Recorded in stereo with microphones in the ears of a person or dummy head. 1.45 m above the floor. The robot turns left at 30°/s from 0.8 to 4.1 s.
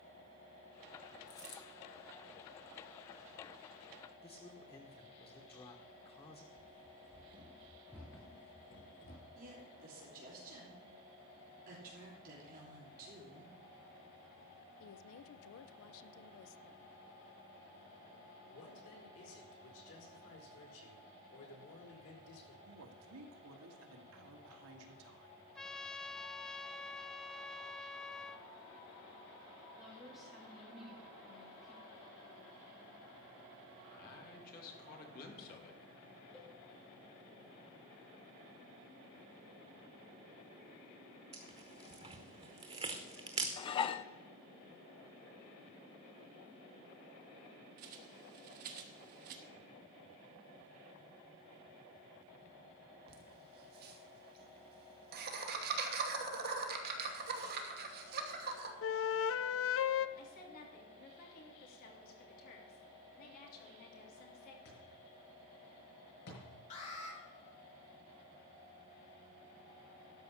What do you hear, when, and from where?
1.3 s a dropped coin: 20° left (ahead or behind), 1.2 m; by 1.6 s 30° left (ahead or behind), 1.2 m
4.2 s a man speaking: 25° left (ahead or behind), 1.1 m
6.5 s running footsteps: 45° right (ahead or behind), 2.5 m; by 9.2 s 55° left (ahead or behind), 2.5 m
9.3 s a woman speaking: 45° right (ahead or behind), 3.5 m
14.8 s a woman speaking: 75° left (ahead or behind), 0.7 m
18.5 s a man speaking: 75° left (ahead or behind), 3.5 m
22.6 s a woman speaking: 80° right, 1.8 m
25.6 s a trumpet: centre (ahead or behind), 0.6 m
29.8 s a woman speaking: centre (ahead or behind), 3.5 m
33.8 s a man speaking: 45° left (ahead or behind), 2.5 m
36.3 s a cowbell: 10° left (ahead or behind), 1.7 m
41.3 s tearing paper: 25° right (ahead or behind), 1.1 m
43.6 s dishes clattering: 30° left (ahead or behind), 0.6 m
47.8 s a bird: 45° right (ahead or behind), 1.3 m
53.1 s laughter: 55° right (ahead or behind), 2.5 m
58.8 s a flute: 60° left (ahead or behind), 0.6 m
60.2 s a woman speaking: 45° left (ahead or behind), 3.5 m
64.7 s a thud: 75° left (ahead or behind), 6.5 m
66.7 s an alarm: 35° left (ahead or behind), 4 m